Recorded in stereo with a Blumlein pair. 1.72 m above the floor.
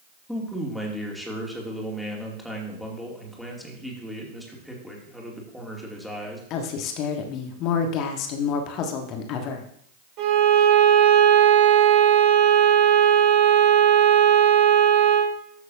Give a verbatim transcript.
"Pooh, pooh, my dear sir," said the little man, untying the bundle and glancing eagerly at Mister Pickwick out of the corners of his eyes. Elsie stared at me, more aghast and more puzzled than ever.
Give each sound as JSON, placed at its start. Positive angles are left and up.
{"t": 0.3, "sound": "a man speaking", "azimuth_deg": 0, "distance_m": 2.5}
{"t": 6.5, "sound": "a woman speaking", "azimuth_deg": 40, "distance_m": 1.4}
{"t": 10.2, "sound": "a violin", "azimuth_deg": -40, "distance_m": 4.5}